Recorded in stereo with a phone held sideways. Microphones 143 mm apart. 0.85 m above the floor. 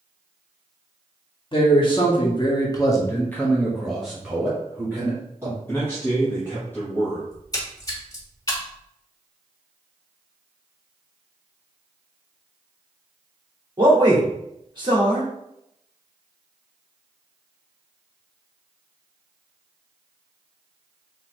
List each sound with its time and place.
1.5 s a man speaking: 35° left (ahead or behind), 1.6 m; by 5.6 s 15° right (ahead or behind), 2 m
5.7 s a man speaking: 15° left (ahead or behind), 1.1 m
7.3 s a splash: 25° left (ahead or behind), 1.2 m
13.8 s a man speaking: 35° right (ahead or behind), 1.8 m